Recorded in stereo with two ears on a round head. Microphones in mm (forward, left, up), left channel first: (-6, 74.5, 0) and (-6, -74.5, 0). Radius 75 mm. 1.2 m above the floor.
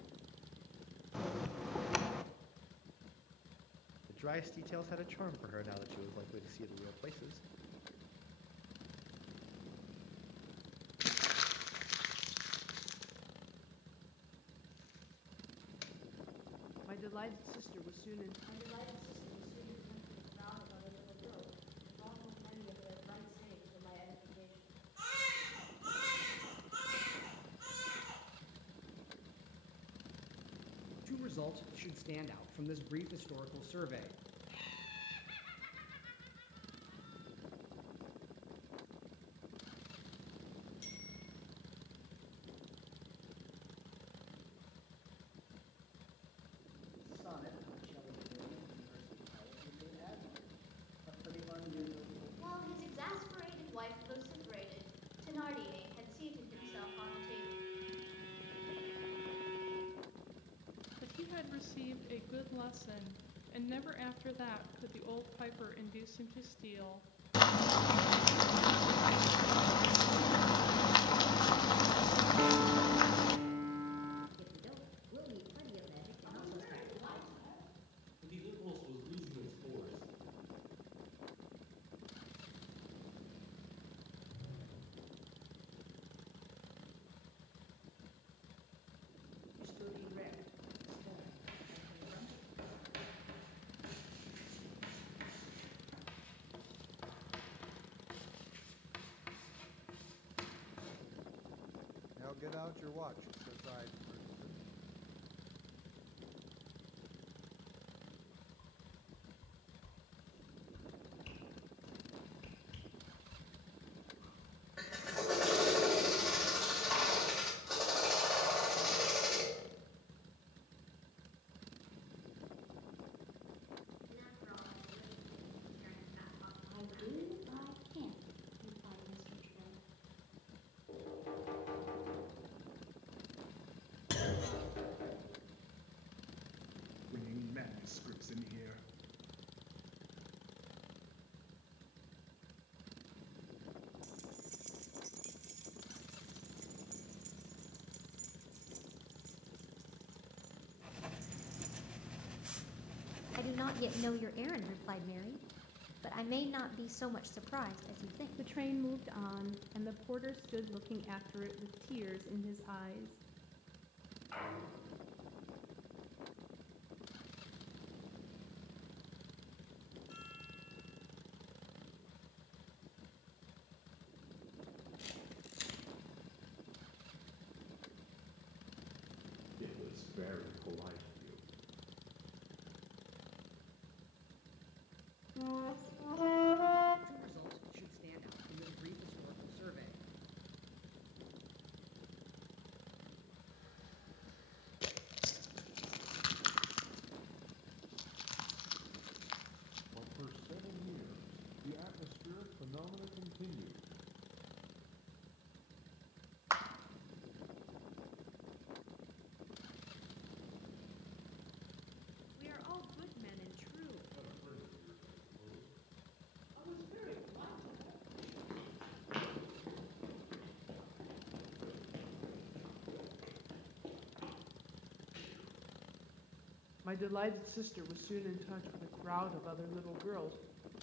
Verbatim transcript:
The driest details had a charm for her now that she was likely to see the real places. My delighted sister was soon in My delighted sister was soon in touch with the vow of other little girls, who brought home many of their bright sayings for my edification. Two results should stand out from this brief historical survey. Sonnet by Shelley Dillon at the University College became admirable, but for the unusual... While his exasperated wife vociferated, Thénardier had seated himself on the table. But he had received a good lesson, and never after that could the old piper induce him to steal. If we don't, we'll need plenty of magic to help us back. But the impulse was losing its force. He stood erect, staring at the paper in front of him. Now get out your watch, Sir Dryden Murchison. And after all, the way you think you're staring at that clock. I do, I can, replied Mister Trent. Bringing manuscripts in here. I do not yet know your errand, replied Mary, but I may not be so much surprised as you think. The train moved on, and the porter stood looking after it with tears in his eyes. It was very polite of you. Two results should stand out from this brief historical survey. But for seven years, the atmospheric phenomena continued. We are all good men and true. And a friend of yours, I suppose. I was very polite to her. My delighted sister was soon in touch with a crowd of other little girls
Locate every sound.
1.1 s a bell: centre (ahead or behind), 0.9 m
4.1 s a man speaking: 60° left (ahead or behind), 0.6 m
11.0 s crumpling: 70° left (ahead or behind), 0.9 m
16.9 s a woman speaking: 10° left (ahead or behind), 0.8 m
18.4 s a woman speaking: 25° left (ahead or behind), 4.5 m
25.0 s a baby crying: 25° right (ahead or behind), 6 m
31.1 s a man speaking: 55° left (ahead or behind), 0.9 m
34.5 s laughter: 30° left (ahead or behind), 1.9 m
40.8 s a bicycle bell: 75° left (ahead or behind), 9 m
47.0 s a man speaking: 5° right (ahead or behind), 3 m
52.4 s a woman speaking: centre (ahead or behind), 4 m
56.5 s a violin: 80° right, 5.5 m
61.0 s a woman speaking: 50° left (ahead or behind), 0.9 m
67.3 s frying: 25° left (ahead or behind), 0.6 m
72.4 s a piano: 15° right (ahead or behind), 0.7 m
74.4 s a woman speaking: 65° right (ahead or behind), 1.4 m
76.2 s a woman speaking: 60° left (ahead or behind), 8 m
78.2 s a man speaking: 40° right (ahead or behind), 3.5 m
84.1 s a whoosh: 80° left, 7 m
89.6 s a woman speaking: 60° right (ahead or behind), 2.5 m
91.5 s writing: 60° right (ahead or behind), 2.5 m
96.1 s writing: 10° left (ahead or behind), 1.3 m
102.2 s a man speaking: 20° right (ahead or behind), 0.6 m
108.6 s a whoosh: 40° left (ahead or behind), 3 m
114.8 s a drill: centre (ahead or behind), 3.5 m
124.1 s a woman speaking: 75° right (ahead or behind), 5 m
126.7 s a woman speaking: 35° right (ahead or behind), 3 m
130.9 s knocking: 45° left (ahead or behind), 4 m
134.1 s a clunk: 70° left (ahead or behind), 1.4 m
137.1 s a man speaking: 65° right (ahead or behind), 1.4 m
144.0 s keys jangling: 45° right (ahead or behind), 0.8 m
150.8 s writing: 5° right (ahead or behind), 0.6 m
153.4 s a woman speaking: 20° left (ahead or behind), 1.0 m
158.4 s a woman speaking: 5° right (ahead or behind), 0.5 m
164.3 s a clunk: 5° left (ahead or behind), 2.5 m
170.1 s a chime: 70° left (ahead or behind), 9.5 m
175.0 s a camera shutter: 70° left (ahead or behind), 2 m
179.6 s a man speaking: 30° right (ahead or behind), 1.5 m
185.4 s a flute: 25° left (ahead or behind), 0.8 m
187.1 s a man speaking: 70° right (ahead or behind), 1.1 m
193.5 s a camera shutter: 65° left (ahead or behind), 4.5 m
194.8 s tearing paper: 30° left (ahead or behind), 0.7 m
199.9 s a man speaking: 35° right (ahead or behind), 0.8 m
206.5 s a clap: 20° right (ahead or behind), 1.2 m
212.4 s a woman speaking: 60° left (ahead or behind), 1.2 m
214.1 s a man speaking: 40° right (ahead or behind), 3.5 m
216.6 s a woman speaking: 45° right (ahead or behind), 3 m
218.2 s running footsteps: centre (ahead or behind), 5 m; by 224.3 s 25° right (ahead or behind), 7.5 m
225.1 s whispering: 80° left, 7 m
226.8 s a woman speaking: 10° right (ahead or behind), 1.2 m